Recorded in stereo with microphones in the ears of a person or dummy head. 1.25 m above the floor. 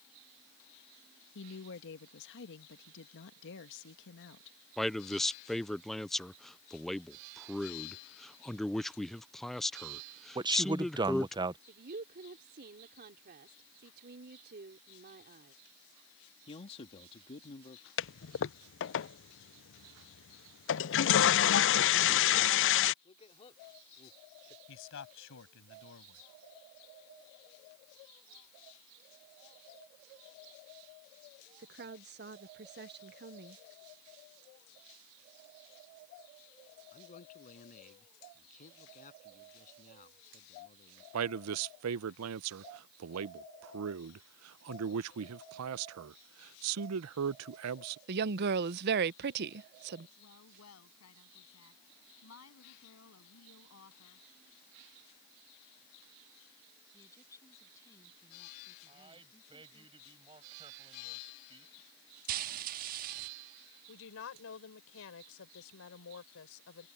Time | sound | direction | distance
1.4 | a woman speaking | 65° left (ahead or behind) | ?
4.8 | a man speaking | centre (ahead or behind) | ?
10.3 | a man speaking | 20° right (ahead or behind) | ?
11.7 | a woman speaking | 55° right (ahead or behind) | ?
16.5 | a man speaking | 30° left (ahead or behind) | ?
18.0 | a toilet flushing | 60° left (ahead or behind) | ?
23.0 | a man speaking | 30° left (ahead or behind) | ?
24.7 | a man speaking | 65° left (ahead or behind) | ?
31.6 | a woman speaking | 50° right (ahead or behind) | ?
36.9 | a man speaking | 45° left (ahead or behind) | ?
41.1 | a man speaking | 75° right (ahead or behind) | ?
48.1 | a woman speaking | 55° right (ahead or behind) | ?
50.2 | a woman speaking | 80° left | ?
56.9 | a woman speaking | 15° left (ahead or behind) | ?
58.9 | a man speaking | 30° right (ahead or behind) | ?
62.3 | frying | 50° right (ahead or behind) | ?
63.9 | a woman speaking | 80° left | ?